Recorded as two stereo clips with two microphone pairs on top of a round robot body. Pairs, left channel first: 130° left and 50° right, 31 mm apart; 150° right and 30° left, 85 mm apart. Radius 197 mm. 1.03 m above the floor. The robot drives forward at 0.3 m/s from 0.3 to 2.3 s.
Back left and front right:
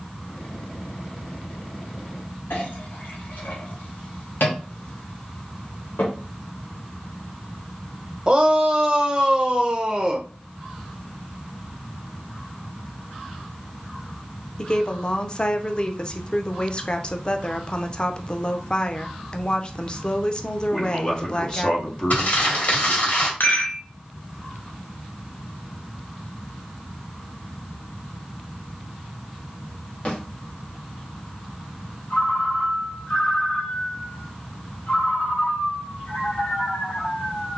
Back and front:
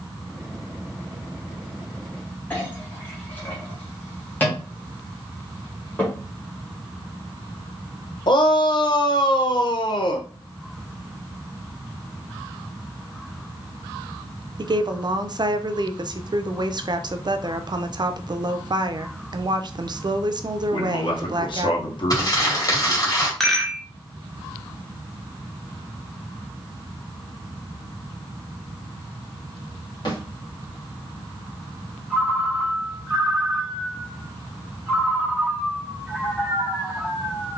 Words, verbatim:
Oh! He gave a long sigh of relief as he threw the waste scraps of leather upon the top of the low fire and watched them slowly smolder away into black ashes.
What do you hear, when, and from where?
2.5 s a clink: 140° left, 1.6 m
8.3 s a shout: 115° right, 0.7 m
14.6 s a woman speaking: 65° left, 0.6 m
20.7 s a man speaking: 170° right, 1.7 m
22.1 s crumpling: 165° left, 2.5 m
23.4 s a rattle: 125° left, 1.1 m
30.1 s a snare drum: 175° left, 2 m
32.1 s a ringtone: 115° left, 1.2 m